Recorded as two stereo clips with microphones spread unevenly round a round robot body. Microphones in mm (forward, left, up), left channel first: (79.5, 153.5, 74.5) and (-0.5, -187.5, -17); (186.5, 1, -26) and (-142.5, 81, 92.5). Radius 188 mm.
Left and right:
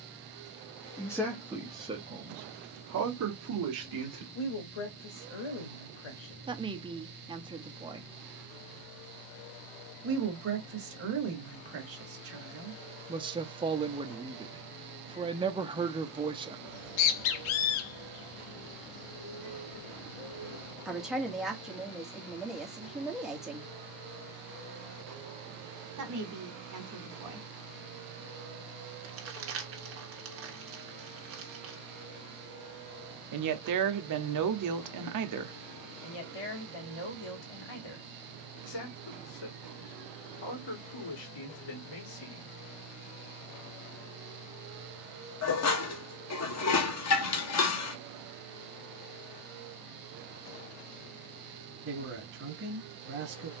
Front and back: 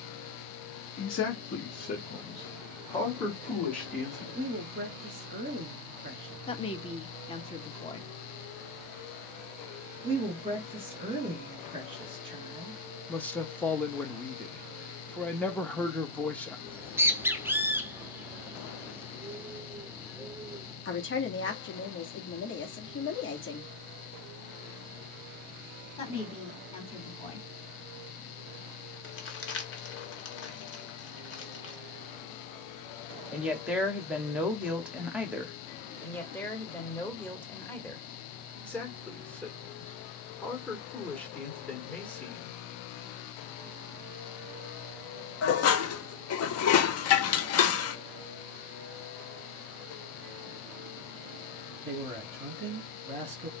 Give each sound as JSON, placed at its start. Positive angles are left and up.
{"t": 1.0, "sound": "a man speaking", "azimuth_deg": -10, "distance_m": 1.2}
{"t": 4.3, "sound": "a woman speaking", "azimuth_deg": 100, "distance_m": 1.1}
{"t": 6.5, "sound": "a woman speaking", "azimuth_deg": -50, "distance_m": 1.0}
{"t": 10.0, "sound": "a woman speaking", "azimuth_deg": -105, "distance_m": 1.6}
{"t": 13.1, "sound": "a man speaking", "azimuth_deg": -65, "distance_m": 0.7}
{"t": 16.7, "sound": "a bird", "azimuth_deg": 75, "distance_m": 0.8}
{"t": 20.9, "sound": "a woman speaking", "azimuth_deg": -25, "distance_m": 1.6}
{"t": 26.0, "sound": "a woman speaking", "azimuth_deg": -75, "distance_m": 2.0}
{"t": 29.0, "sound": "crumpling", "azimuth_deg": -60, "distance_m": 1.7}
{"t": 33.3, "sound": "a woman speaking", "azimuth_deg": -95, "distance_m": 1.0}
{"t": 36.0, "sound": "a woman speaking", "azimuth_deg": 60, "distance_m": 2.0}
{"t": 38.5, "sound": "a man speaking", "azimuth_deg": 65, "distance_m": 1.9}
{"t": 45.4, "sound": "dishes clattering", "azimuth_deg": 25, "distance_m": 0.9}
{"t": 51.9, "sound": "a man speaking", "azimuth_deg": -130, "distance_m": 1.2}